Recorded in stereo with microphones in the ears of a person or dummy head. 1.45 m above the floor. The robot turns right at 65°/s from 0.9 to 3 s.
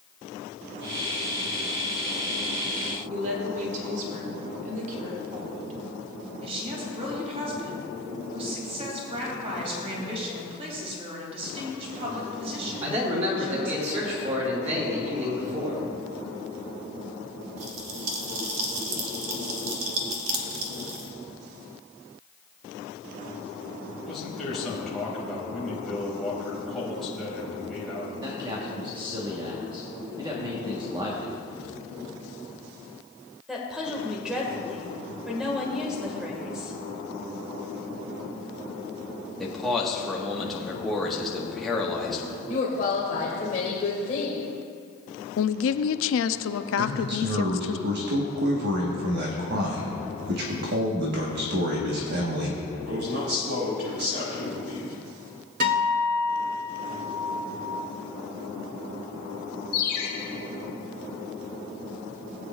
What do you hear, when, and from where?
3.1 s a woman speaking: 45° right (ahead or behind), 1.8 m
6.4 s a woman speaking: 40° right (ahead or behind), 2.5 m
12.8 s a man speaking: 40° right (ahead or behind), 3.5 m
17.6 s a pop: 85° right, 1.4 m
24.1 s a man speaking: 5° left (ahead or behind), 2 m
28.2 s a man speaking: 25° right (ahead or behind), 1.2 m
33.5 s a woman speaking: centre (ahead or behind), 1.7 m
39.4 s a man speaking: 5° left (ahead or behind), 1.3 m
42.5 s a woman speaking: 40° left (ahead or behind), 1.8 m
45.4 s a woman speaking: 70° left (ahead or behind), 0.5 m
46.8 s a man speaking: 55° right (ahead or behind), 1.2 m
52.9 s a man speaking: 60° right (ahead or behind), 4 m
55.6 s a guitar: 50° right (ahead or behind), 1.8 m
59.7 s a ringtone: 55° left (ahead or behind), 1.6 m